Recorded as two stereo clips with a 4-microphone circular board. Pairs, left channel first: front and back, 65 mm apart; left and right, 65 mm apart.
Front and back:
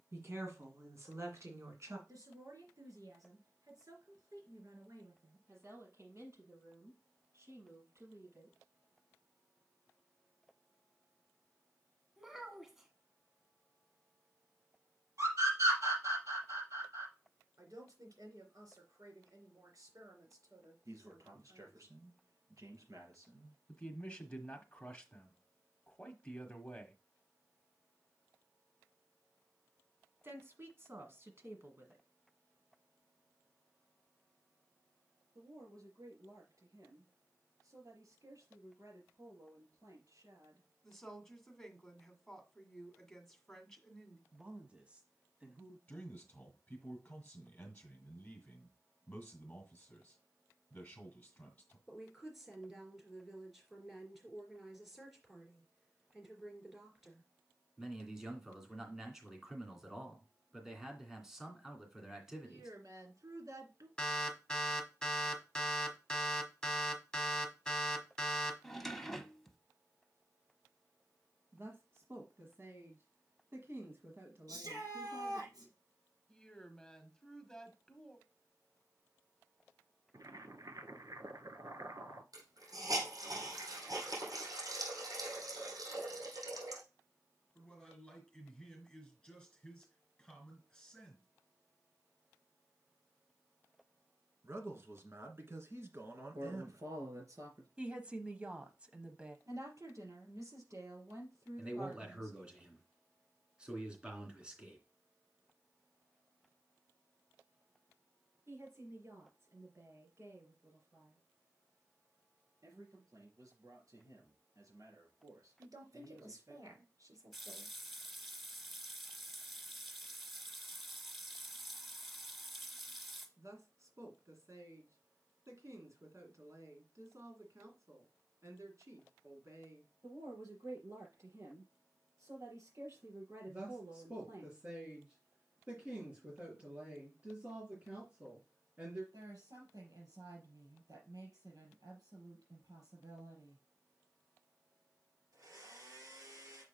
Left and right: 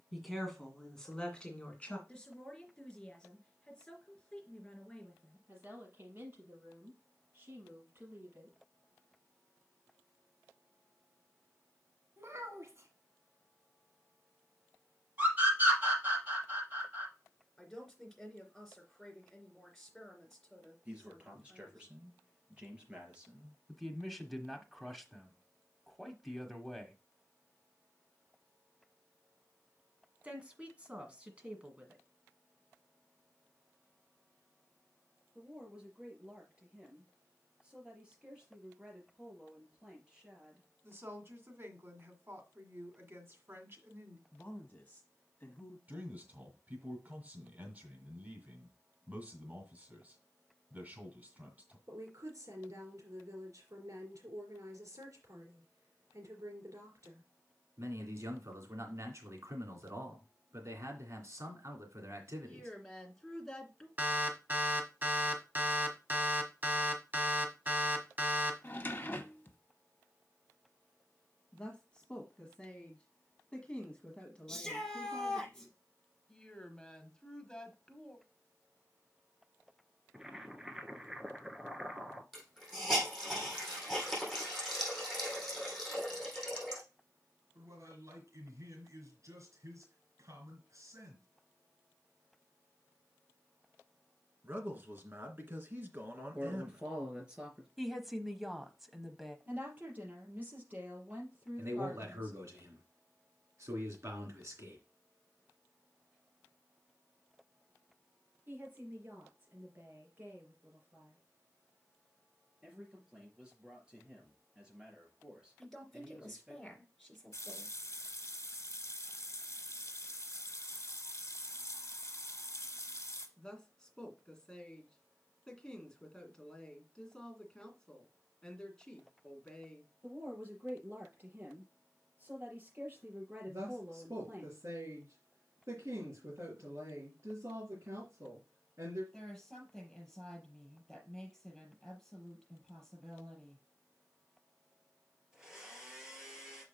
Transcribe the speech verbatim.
Be careful in selecting your chuck. The sorority enthusiasm had so completely run away with him. As Ella came into the room, she moved to leave it. Mouse! I don't think any of us are craving any more experiments, Toto. These were Thomas Jefferson, James Madison. But the admission did not crush them. Quite the other way. Send sweet sauce to table with it. The war was a great lark to him, so that he scarcely regretted polo and planked shad. The soldiers of England have fought for you against French and Indians. Volunteers, then who? During this talk, people were constantly entering and leaving, most of them officers, their shoulder straps taut. But we could send down to the village for men to organize a search party, and to bring the doctor. Many of these young fellows were not naturally criminals at all, but they had to have some outlet for their activities. Here, man, through that door. Thus spoke the sage. The kings without delay. Shit! Here, man, through that door. But what I like in him is just his common sense. Ruggles was mad because he's gone on or would follow that soccer. He had seen the yachts in the bay. And after dinner, Missus Dale went through and the And they won't let her go to him, so he is bound to escape. He had seen the yachts in the bay, gay with little flags. Every complaint was brought to him, as a matter of course. I don't think it was, was fair, she said bitterly. Thus spoke the sage. The kings, without delay, dissolved the council, and their chief obeyed. The war was a great lark to him, so that he scarcely regretted polo and plank. Thus spoke the sage. The kings, without delay, dissolved the council, and their... There is something inside me that makes it an absolute impossibility.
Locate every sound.
0.1 s a woman speaking: 175° right, 2 m; by 2.0 s 155° left, 2.5 m
2.1 s a woman speaking: 165° left, 4 m
5.5 s a woman speaking: 140° right, 6 m
12.2 s a child speaking: 100° right, 1.2 m
15.2 s a scream: 150° right, 6 m
17.6 s a woman speaking: 175° left, 3.5 m
20.9 s a man speaking: 155° right, 3.5 m
23.7 s a man speaking: 5° left, 0.9 m
30.2 s a woman speaking: 150° right, 1.7 m
35.4 s a woman speaking: 165° right, 4 m
40.8 s a woman speaking: 80° right, 1.7 m
44.3 s a woman speaking: 125° left, 1.2 m
45.9 s a man speaking: 60° right, 1.9 m
51.9 s a woman speaking: 95° right, 3.5 m
57.8 s a man speaking: 100° right, 2.5 m
62.4 s a woman speaking: 175° left, 2.5 m
64.0 s an alarm: 70° right, 1.3 m
68.6 s a drawer: 80° left, 0.8 m
71.5 s a woman speaking: 155° left, 1.3 m
74.5 s a shout: 175° left, 5.5 m
76.3 s a woman speaking: 50° left, 1.2 m
80.1 s boiling: 170° right, 0.7 m
82.3 s a hiss: straight behind, 4 m
87.5 s a man speaking: 80° right, 3.5 m
94.4 s a man speaking: 140° right, 2 m
96.3 s a man speaking: 165° right, 3 m
97.8 s a woman speaking: 170° right, 0.9 m
99.5 s a woman speaking: 150° right, 4.5 m
101.6 s a man speaking: 110° right, 3 m
108.5 s a woman speaking: 140° right, 4 m
112.6 s a man speaking: 165° right, 4.5 m
115.6 s a woman speaking: 175° left, 3 m
117.3 s a running tap: 90° left, 1.5 m
123.4 s a woman speaking: 165° left, 2 m
130.0 s a woman speaking: 150° right, 5 m
133.5 s a woman speaking: 125° right, 3.5 m
139.1 s a woman speaking: 175° left, 5.5 m
145.3 s a blender: 165° right, 3 m